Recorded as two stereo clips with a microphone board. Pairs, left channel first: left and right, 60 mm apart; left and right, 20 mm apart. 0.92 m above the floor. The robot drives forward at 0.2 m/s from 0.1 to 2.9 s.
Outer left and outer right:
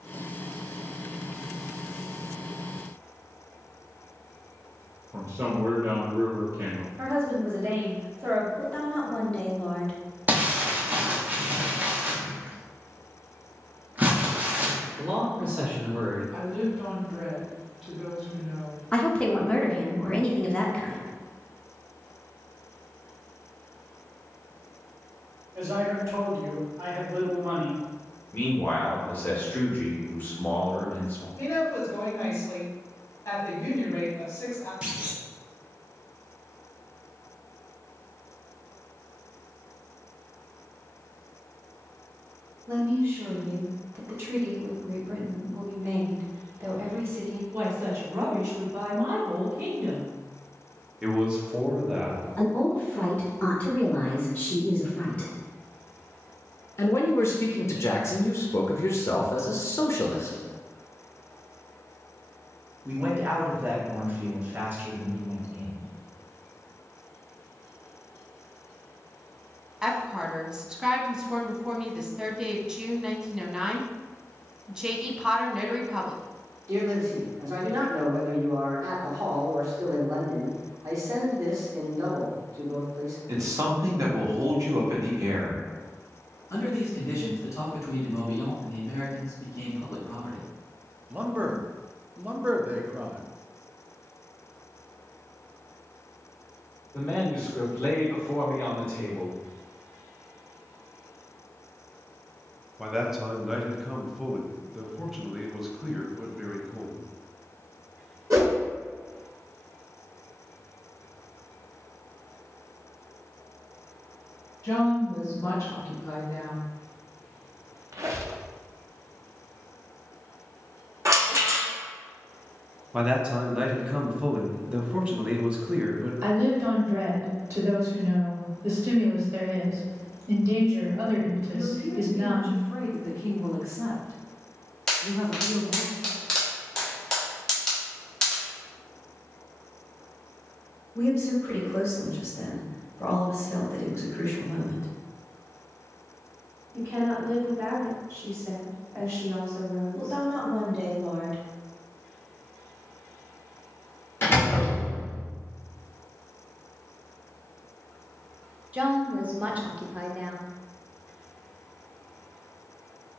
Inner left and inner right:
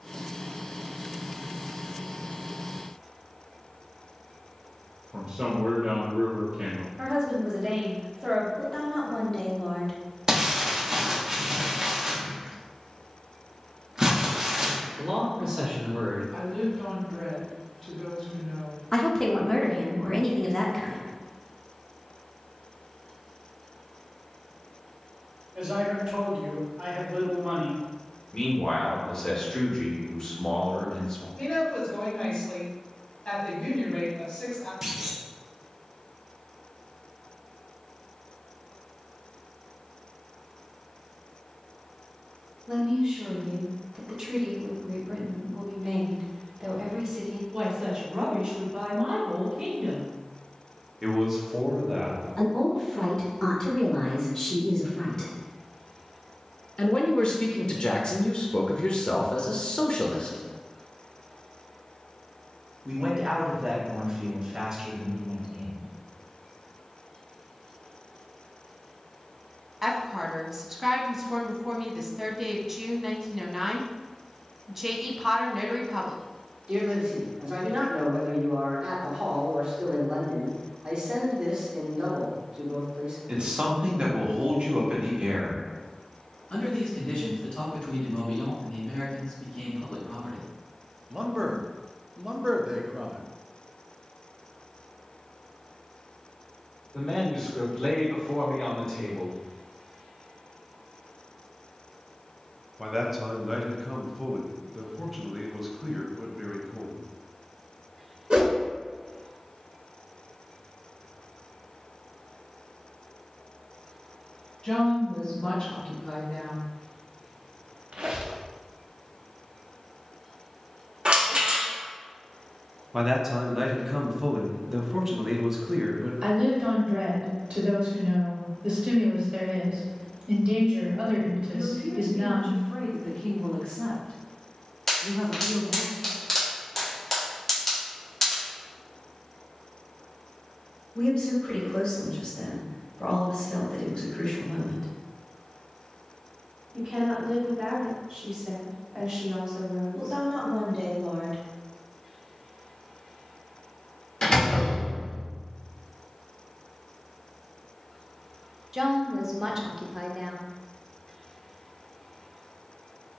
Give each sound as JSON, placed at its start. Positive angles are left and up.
{"t": 5.1, "sound": "a man speaking", "side_deg": -55, "distance_m": 0.6}
{"t": 7.0, "sound": "a woman speaking", "side_deg": -45, "distance_m": 0.9}
{"t": 8.6, "sound": "a woman speaking", "side_deg": 20, "distance_m": 0.8}
{"t": 10.3, "sound": "crumpling", "side_deg": -30, "distance_m": 0.7}
{"t": 15.0, "sound": "a man speaking", "side_deg": -35, "distance_m": 1.5}
{"t": 16.3, "sound": "a woman speaking", "side_deg": -10, "distance_m": 1.0}
{"t": 18.9, "sound": "a woman speaking", "side_deg": 20, "distance_m": 0.7}
{"t": 25.6, "sound": "a man speaking", "side_deg": -65, "distance_m": 1.6}
{"t": 28.3, "sound": "a man speaking", "side_deg": 30, "distance_m": 1.1}
{"t": 31.4, "sound": "a woman speaking", "side_deg": 60, "distance_m": 1.7}
{"t": 34.8, "sound": "a clunk", "side_deg": -20, "distance_m": 0.7}
{"t": 42.7, "sound": "a woman speaking", "side_deg": -45, "distance_m": 1.1}
{"t": 47.5, "sound": "a woman speaking", "side_deg": -55, "distance_m": 1.2}
{"t": 51.0, "sound": "a man speaking", "side_deg": -15, "distance_m": 0.9}
{"t": 52.4, "sound": "a woman speaking", "side_deg": 25, "distance_m": 1.4}
{"t": 56.8, "sound": "a man speaking", "side_deg": 55, "distance_m": 0.5}
{"t": 62.9, "sound": "a man speaking", "side_deg": -40, "distance_m": 1.2}
{"t": 69.8, "sound": "a woman speaking", "side_deg": -15, "distance_m": 0.6}
{"t": 76.7, "sound": "a man speaking", "side_deg": -80, "distance_m": 1.2}
{"t": 83.3, "sound": "a man speaking", "side_deg": -75, "distance_m": 0.9}
{"t": 86.5, "sound": "a man speaking", "side_deg": 60, "distance_m": 1.7}
{"t": 91.1, "sound": "a man speaking", "side_deg": -30, "distance_m": 0.5}
{"t": 96.9, "sound": "a man speaking", "side_deg": 15, "distance_m": 1.9}
{"t": 102.8, "sound": "a man speaking", "side_deg": -5, "distance_m": 0.6}
{"t": 108.3, "sound": "a whoosh", "side_deg": -70, "distance_m": 1.2}
{"t": 114.6, "sound": "a woman speaking", "side_deg": 50, "distance_m": 1.5}
{"t": 117.9, "sound": "a squeak", "side_deg": -60, "distance_m": 0.5}
{"t": 121.0, "sound": "a rattle", "side_deg": -60, "distance_m": 0.6}
{"t": 122.9, "sound": "a man speaking", "side_deg": -20, "distance_m": 0.6}
{"t": 126.2, "sound": "a woman speaking", "side_deg": -65, "distance_m": 1.3}
{"t": 131.5, "sound": "a woman speaking", "side_deg": 70, "distance_m": 2.0}
{"t": 134.9, "sound": "a pop", "side_deg": 10, "distance_m": 1.1}
{"t": 140.9, "sound": "a woman speaking", "side_deg": 45, "distance_m": 1.5}
{"t": 146.7, "sound": "a woman speaking", "side_deg": -55, "distance_m": 1.6}
{"t": 149.9, "sound": "a woman speaking", "side_deg": -10, "distance_m": 1.9}
{"t": 154.2, "sound": "a door slam", "side_deg": 40, "distance_m": 1.0}
{"t": 158.7, "sound": "a woman speaking", "side_deg": -25, "distance_m": 0.5}